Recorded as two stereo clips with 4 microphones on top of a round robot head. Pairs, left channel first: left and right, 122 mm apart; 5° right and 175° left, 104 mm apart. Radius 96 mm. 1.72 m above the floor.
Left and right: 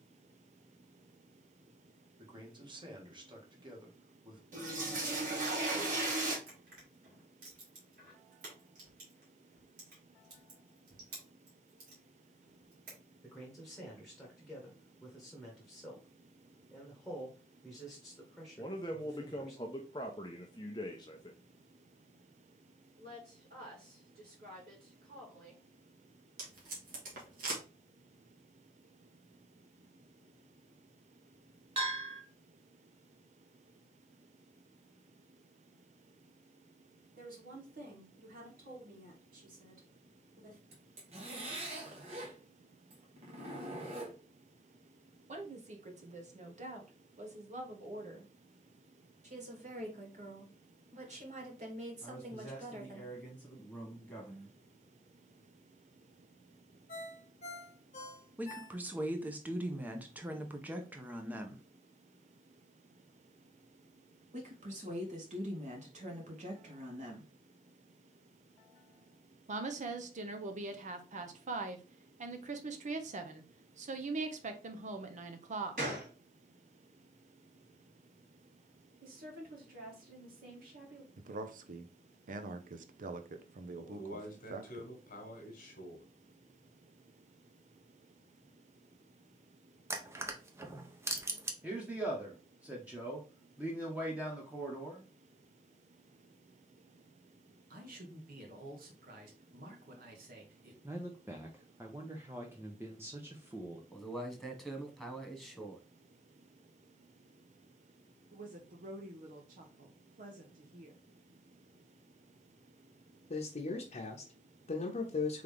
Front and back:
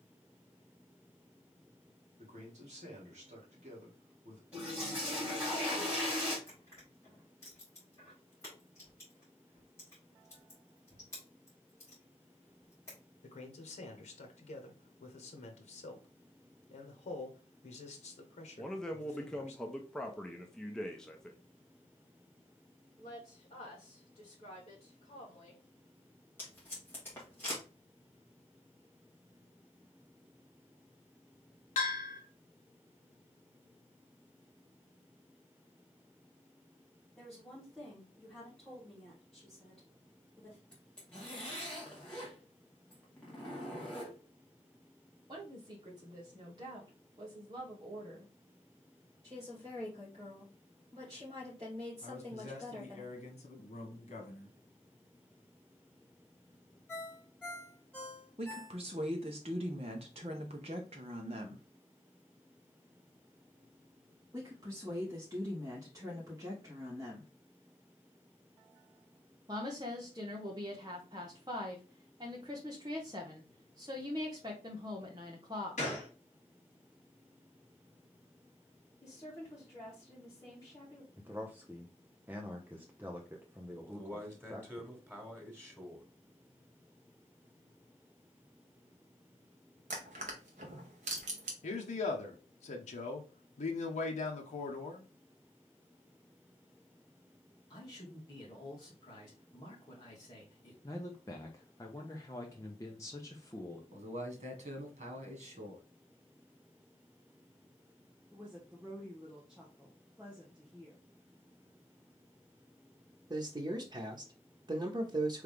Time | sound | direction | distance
2.2 | a man speaking | 145° right | 1.7 m
4.5 | a toilet flushing | 100° right | 3 m
6.5 | crushing | 80° right | 2 m
13.2 | a man speaking | straight ahead | 1.0 m
18.6 | a man speaking | 75° left | 0.6 m
23.0 | a woman speaking | 70° right | 1.9 m
26.4 | tape being pulled | 80° right | 1.6 m
31.8 | a bell | 30° right | 0.9 m
37.2 | a woman speaking | 90° right | 2 m
40.7 | a zipper | 85° right | 1.1 m
45.3 | a woman speaking | 120° right | 1.4 m
49.2 | a woman speaking | 115° right | 2.5 m
52.0 | a man speaking | straight ahead | 1.3 m
56.9 | a ringtone | 70° left | 1.4 m
58.4 | a woman speaking | 165° right | 0.7 m
64.3 | a woman speaking | 115° right | 2.5 m
69.5 | a woman speaking | 115° right | 0.9 m
75.8 | a gunshot | 50° right | 1.5 m
79.0 | a woman speaking | 75° right | 1.7 m
81.2 | a man speaking | 105° right | 0.7 m
83.8 | a man speaking | 95° left | 1.2 m
89.9 | crushing | 160° right | 0.7 m
91.6 | a man speaking | 10° right | 0.8 m
97.7 | a man speaking | 70° right | 1.4 m
100.8 | a man speaking | 30° right | 0.6 m
103.9 | a man speaking | straight behind | 1.5 m
108.3 | a woman speaking | 100° right | 0.6 m
113.3 | a man speaking | 125° left | 0.8 m